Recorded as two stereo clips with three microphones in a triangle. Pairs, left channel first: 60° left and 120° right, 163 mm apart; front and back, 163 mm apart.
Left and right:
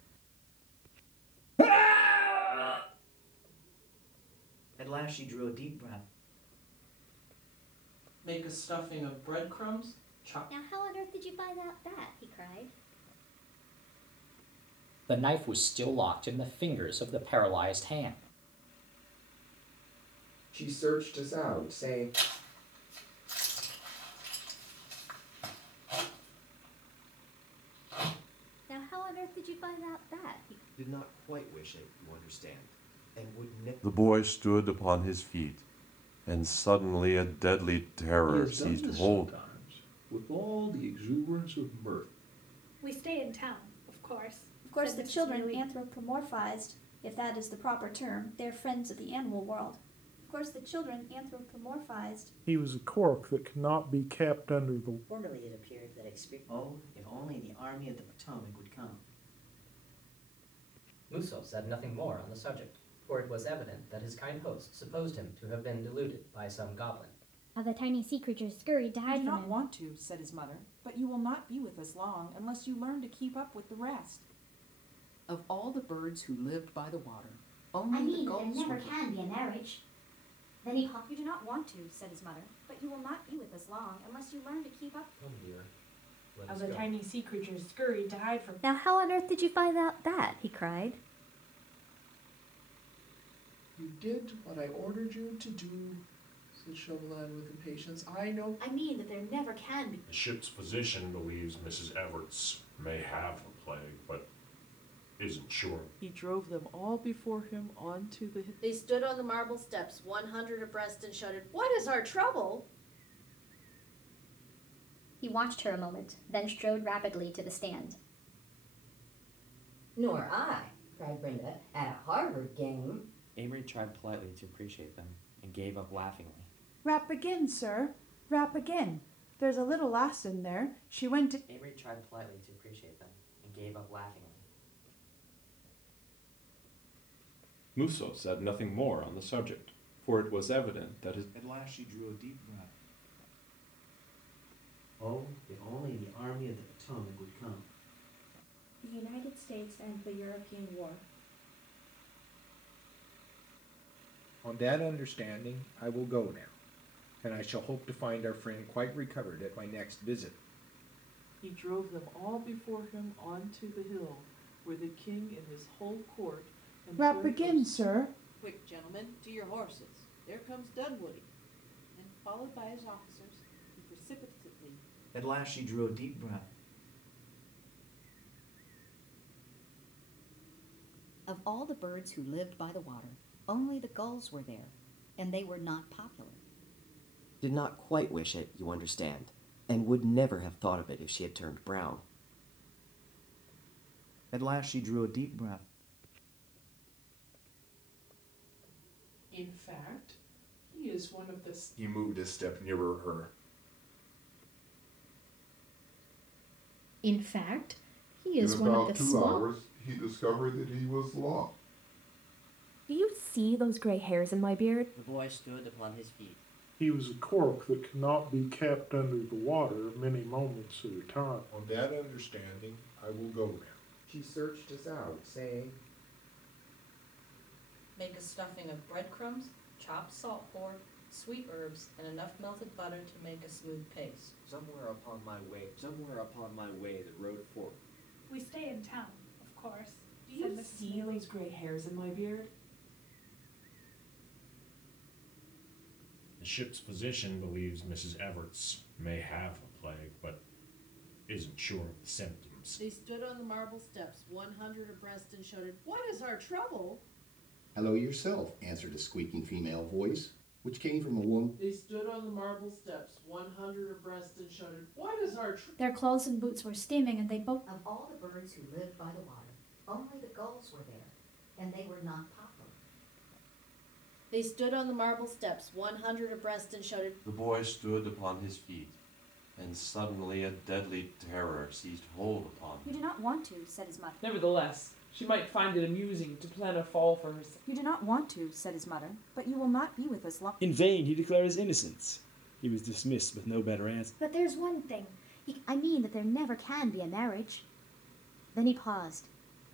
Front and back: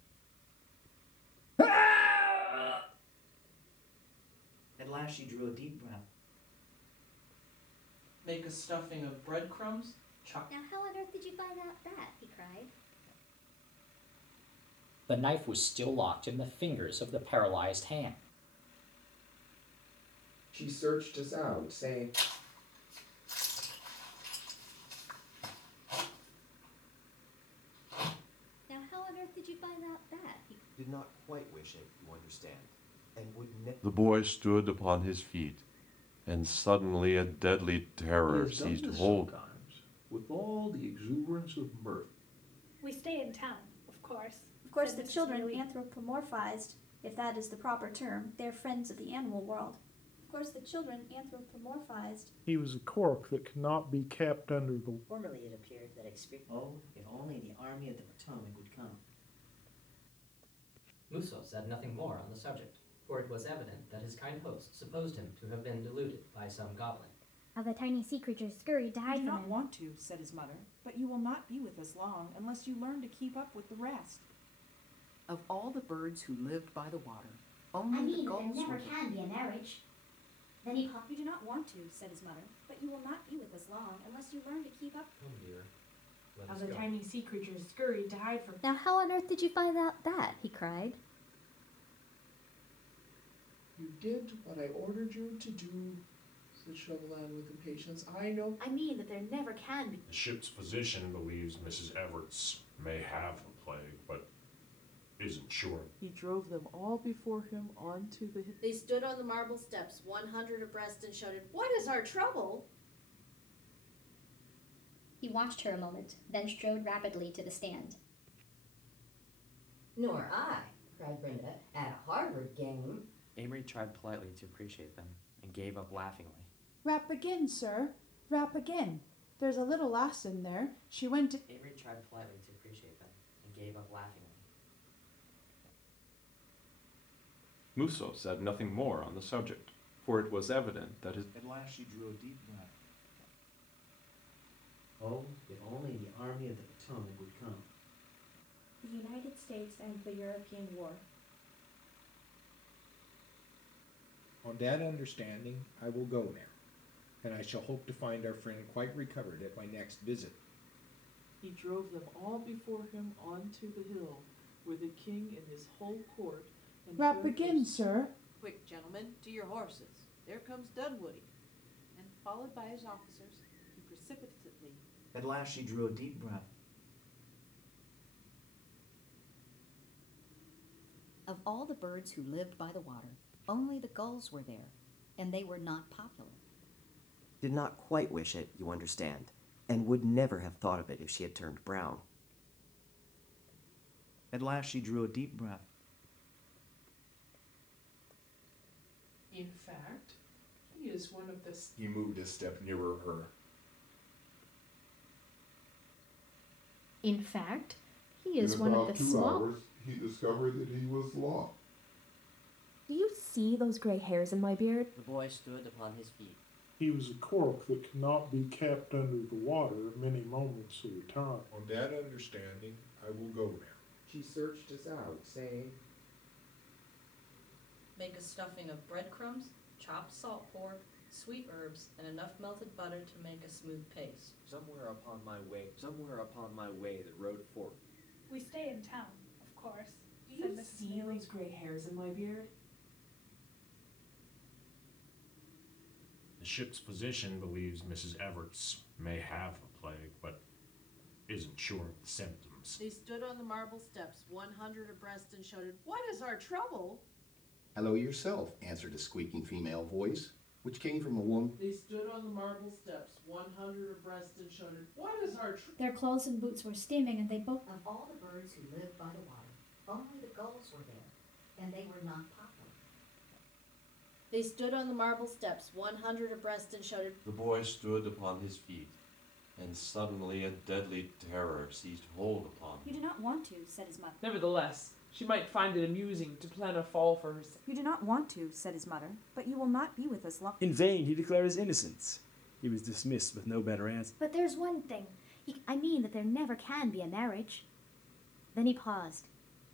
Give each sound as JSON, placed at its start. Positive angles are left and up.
{"t": 1.6, "sound": "a scream", "azimuth_deg": 40, "distance_m": 0.7}
{"t": 4.8, "sound": "a man speaking", "azimuth_deg": 140, "distance_m": 6.5}
{"t": 8.2, "sound": "a woman speaking", "azimuth_deg": 120, "distance_m": 4.0}
{"t": 10.5, "sound": "a woman speaking", "azimuth_deg": 20, "distance_m": 1.6}
{"t": 15.1, "sound": "a man speaking", "azimuth_deg": -155, "distance_m": 1.1}
{"t": 20.5, "sound": "a woman speaking", "azimuth_deg": 130, "distance_m": 4.0}
{"t": 22.1, "sound": "a zipper", "azimuth_deg": 160, "distance_m": 4.0}
{"t": 28.7, "sound": "a woman speaking", "azimuth_deg": -15, "distance_m": 1.3}
{"t": 30.8, "sound": "a man speaking", "azimuth_deg": 65, "distance_m": 1.7}
{"t": 33.8, "sound": "a man speaking", "azimuth_deg": 110, "distance_m": 0.5}
{"t": 38.3, "sound": "a man speaking", "azimuth_deg": -110, "distance_m": 1.6}
{"t": 42.8, "sound": "a woman speaking", "azimuth_deg": -135, "distance_m": 2.0}
{"t": 44.6, "sound": "a woman speaking", "azimuth_deg": 110, "distance_m": 1.6}
{"t": 50.2, "sound": "a woman speaking", "azimuth_deg": -50, "distance_m": 1.7}
{"t": 52.5, "sound": "a man speaking", "azimuth_deg": -65, "distance_m": 0.5}
{"t": 55.1, "sound": "a man speaking", "azimuth_deg": -125, "distance_m": 2.0}
{"t": 56.5, "sound": "a man speaking", "azimuth_deg": 145, "distance_m": 3.5}
{"t": 61.1, "sound": "a man speaking", "azimuth_deg": 125, "distance_m": 6.5}
{"t": 67.6, "sound": "a woman speaking", "azimuth_deg": -120, "distance_m": 0.5}
{"t": 69.1, "sound": "a woman speaking", "azimuth_deg": -165, "distance_m": 1.1}
{"t": 75.3, "sound": "a woman speaking", "azimuth_deg": 105, "distance_m": 1.1}
{"t": 77.9, "sound": "a woman speaking", "azimuth_deg": 140, "distance_m": 6.0}
{"t": 81.1, "sound": "a woman speaking", "azimuth_deg": 145, "distance_m": 2.5}
{"t": 85.2, "sound": "a man speaking", "azimuth_deg": 125, "distance_m": 6.5}
{"t": 86.5, "sound": "a woman speaking", "azimuth_deg": 150, "distance_m": 5.0}
{"t": 88.6, "sound": "a woman speaking", "azimuth_deg": -50, "distance_m": 0.7}
{"t": 93.8, "sound": "a woman speaking", "azimuth_deg": 150, "distance_m": 3.5}
{"t": 98.6, "sound": "a woman speaking", "azimuth_deg": 100, "distance_m": 2.5}
{"t": 100.1, "sound": "a man speaking", "azimuth_deg": 120, "distance_m": 4.0}
{"t": 106.0, "sound": "a woman speaking", "azimuth_deg": 140, "distance_m": 0.6}
{"t": 108.6, "sound": "a woman speaking", "azimuth_deg": 155, "distance_m": 1.9}
{"t": 115.2, "sound": "a woman speaking", "azimuth_deg": -15, "distance_m": 1.5}
{"t": 120.0, "sound": "a woman speaking", "azimuth_deg": 165, "distance_m": 3.5}
{"t": 123.4, "sound": "a man speaking", "azimuth_deg": -85, "distance_m": 1.1}
{"t": 126.8, "sound": "a woman speaking", "azimuth_deg": 0, "distance_m": 1.0}
{"t": 131.5, "sound": "a man speaking", "azimuth_deg": 140, "distance_m": 5.0}
{"t": 137.8, "sound": "a man speaking", "azimuth_deg": 80, "distance_m": 1.4}
{"t": 141.3, "sound": "a man speaking", "azimuth_deg": -130, "distance_m": 2.0}
{"t": 145.0, "sound": "a man speaking", "azimuth_deg": 145, "distance_m": 5.0}
{"t": 148.8, "sound": "a woman speaking", "azimuth_deg": 80, "distance_m": 1.6}
{"t": 154.4, "sound": "a man speaking", "azimuth_deg": -15, "distance_m": 1.0}
{"t": 161.4, "sound": "a woman speaking", "azimuth_deg": 140, "distance_m": 1.9}
{"t": 167.0, "sound": "a woman speaking", "azimuth_deg": -160, "distance_m": 0.7}
{"t": 168.4, "sound": "a woman speaking", "azimuth_deg": 95, "distance_m": 1.8}
{"t": 175.1, "sound": "a man speaking", "azimuth_deg": 115, "distance_m": 2.0}
{"t": 181.3, "sound": "a woman speaking", "azimuth_deg": 35, "distance_m": 0.7}
{"t": 187.4, "sound": "a man speaking", "azimuth_deg": 55, "distance_m": 0.5}
{"t": 194.3, "sound": "a man speaking", "azimuth_deg": -85, "distance_m": 0.6}
{"t": 199.3, "sound": "a woman speaking", "azimuth_deg": 115, "distance_m": 4.0}
{"t": 201.8, "sound": "a man speaking", "azimuth_deg": 155, "distance_m": 2.5}
{"t": 207.0, "sound": "a woman speaking", "azimuth_deg": -100, "distance_m": 1.2}
{"t": 208.4, "sound": "a man speaking", "azimuth_deg": 140, "distance_m": 2.5}
{"t": 212.9, "sound": "a woman speaking", "azimuth_deg": -175, "distance_m": 0.5}
{"t": 215.0, "sound": "a man speaking", "azimuth_deg": 55, "distance_m": 1.2}
{"t": 216.8, "sound": "a man speaking", "azimuth_deg": -20, "distance_m": 1.4}
{"t": 221.5, "sound": "a man speaking", "azimuth_deg": 125, "distance_m": 3.5}
{"t": 224.1, "sound": "a woman speaking", "azimuth_deg": 130, "distance_m": 2.0}
{"t": 228.0, "sound": "a woman speaking", "azimuth_deg": 120, "distance_m": 3.0}
{"t": 234.5, "sound": "a man speaking", "azimuth_deg": 125, "distance_m": 3.5}
{"t": 235.8, "sound": "a man speaking", "azimuth_deg": 80, "distance_m": 1.5}
{"t": 238.3, "sound": "a woman speaking", "azimuth_deg": 115, "distance_m": 3.5}
{"t": 240.3, "sound": "a woman speaking", "azimuth_deg": 120, "distance_m": 6.0}
{"t": 246.4, "sound": "a man speaking", "azimuth_deg": 90, "distance_m": 2.5}
{"t": 252.8, "sound": "a woman speaking", "azimuth_deg": -90, "distance_m": 1.9}
{"t": 257.8, "sound": "a man speaking", "azimuth_deg": -100, "distance_m": 2.0}
{"t": 261.6, "sound": "a woman speaking", "azimuth_deg": 120, "distance_m": 6.5}
{"t": 265.8, "sound": "a woman speaking", "azimuth_deg": 150, "distance_m": 1.3}
{"t": 267.7, "sound": "a woman speaking", "azimuth_deg": 130, "distance_m": 6.5}
{"t": 274.3, "sound": "a woman speaking", "azimuth_deg": -145, "distance_m": 1.2}
{"t": 277.2, "sound": "a man speaking", "azimuth_deg": 125, "distance_m": 3.5}
{"t": 282.9, "sound": "a woman speaking", "azimuth_deg": -175, "distance_m": 1.1}
{"t": 284.2, "sound": "a woman speaking", "azimuth_deg": 95, "distance_m": 1.1}
{"t": 287.7, "sound": "a woman speaking", "azimuth_deg": 115, "distance_m": 0.6}
{"t": 290.6, "sound": "a man speaking", "azimuth_deg": 65, "distance_m": 0.6}
{"t": 294.2, "sound": "a woman speaking", "azimuth_deg": 90, "distance_m": 1.8}
{"t": 295.7, "sound": "a woman speaking", "azimuth_deg": 50, "distance_m": 0.6}